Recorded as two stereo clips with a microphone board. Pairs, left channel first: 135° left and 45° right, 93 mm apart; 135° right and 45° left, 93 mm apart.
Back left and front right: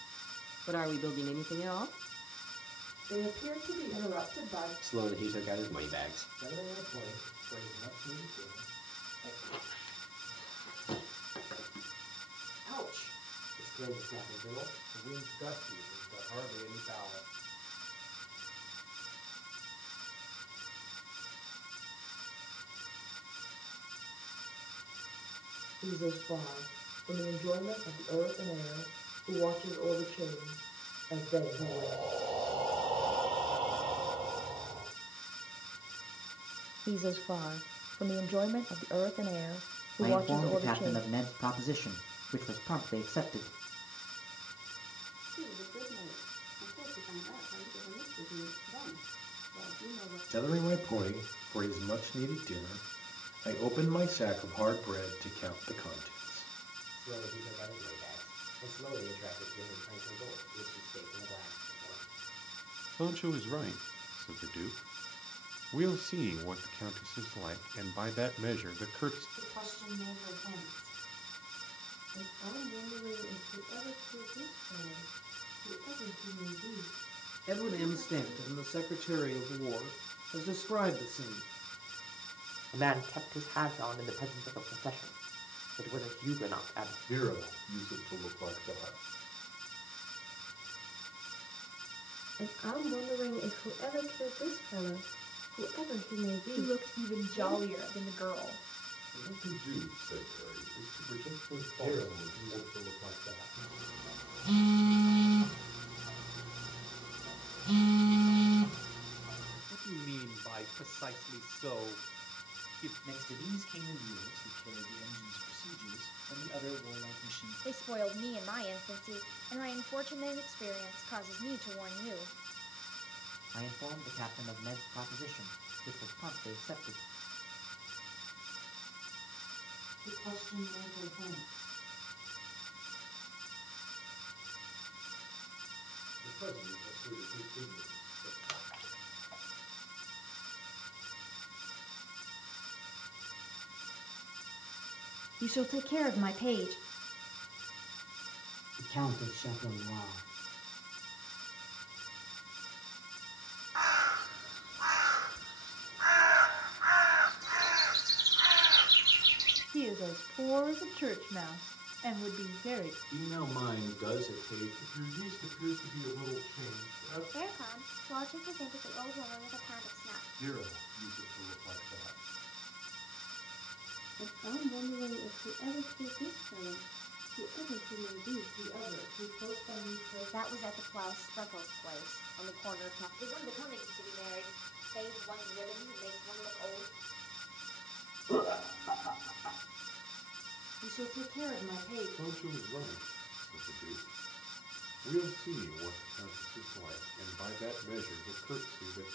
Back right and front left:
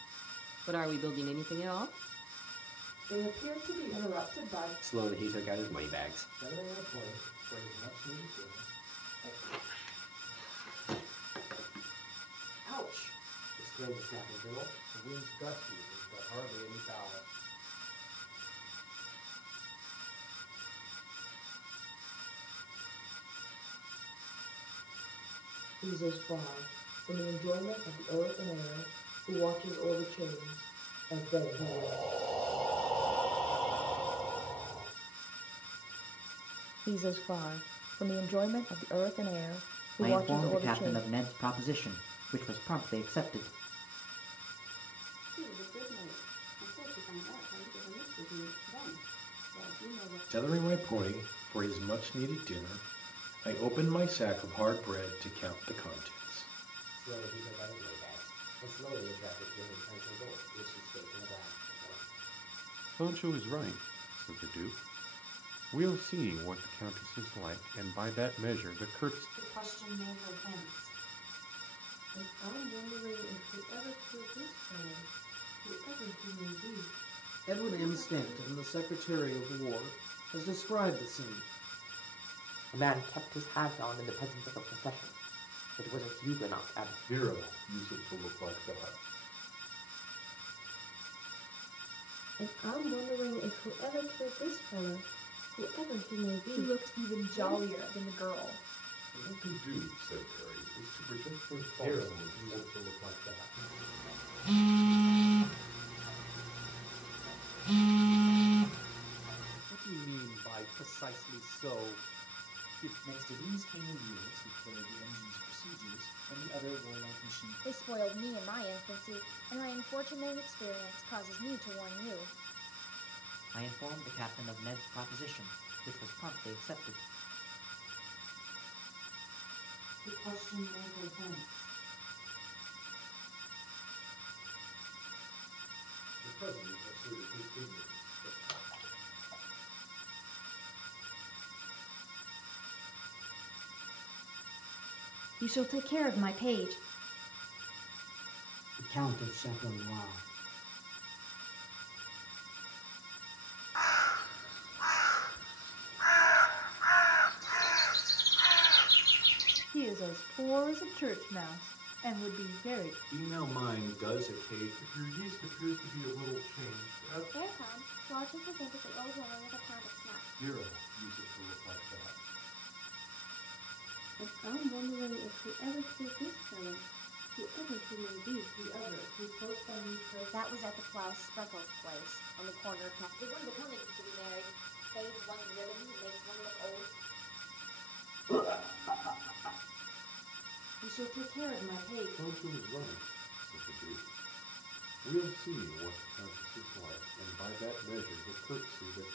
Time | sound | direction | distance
0.7 | a man speaking | 105° left | 0.6 m
3.1 | a woman speaking | straight ahead | 3.5 m
4.8 | a man speaking | 15° right | 1.2 m
6.4 | a man speaking | 70° right | 1.9 m
9.4 | a squeak | 135° left | 1.2 m
12.7 | a man speaking | 30° right | 4 m
14.9 | a man speaking | 85° right | 2 m
25.8 | a woman speaking | 115° right | 3 m
31.6 | breathing | 45° right | 5.5 m
36.9 | a woman speaking | 95° right | 0.6 m
40.0 | a man speaking | 165° left | 0.9 m
45.3 | a woman speaking | 105° right | 1.6 m
50.3 | a man speaking | 160° left | 1.1 m
57.0 | a man speaking | 110° right | 3 m
63.0 | a man speaking | 25° left | 0.5 m
69.4 | a woman speaking | 50° right | 5 m
72.1 | a woman speaking | 40° right | 5 m
77.5 | a man speaking | 155° right | 1.0 m
82.7 | a woman speaking | 105° right | 1.1 m
87.1 | a man speaking | straight behind | 1.8 m
92.4 | a woman speaking | 155° right | 2.0 m
96.6 | a woman speaking | 160° right | 1.4 m
99.1 | a man speaking | 40° right | 2.5 m
101.8 | a man speaking | 25° right | 4 m
103.6 | a phone buzzing | 35° right | 1.7 m
109.7 | a man speaking | 150° right | 1.0 m
113.0 | a man speaking | 35° left | 1.4 m
117.7 | a woman speaking | 140° right | 0.7 m
123.5 | a man speaking | 50° right | 1.0 m
130.1 | a woman speaking | 15° right | 5.5 m
136.2 | a man speaking | 25° right | 4 m
138.4 | a splash | 130° right | 1.1 m
145.4 | a woman speaking | 175° left | 1.0 m
148.8 | a man speaking | 175° left | 2.5 m
153.8 | a bird | 90° right | 0.6 m
159.7 | a woman speaking | 100° right | 0.8 m
163.1 | a man speaking | 170° left | 2.5 m
164.8 | a man speaking | 10° right | 5 m
167.3 | a woman speaking | 140° right | 1.1 m
170.4 | a man speaking | 10° left | 1.9 m
174.2 | a woman speaking | 120° left | 1.0 m
178.6 | a woman speaking | 50° right | 4.5 m
180.3 | a woman speaking | 90° left | 0.7 m
183.2 | a woman speaking | 135° right | 2 m
188.3 | laughter | straight behind | 0.9 m
190.8 | a woman speaking | 10° left | 2 m
192.2 | a man speaking | 140° right | 1.4 m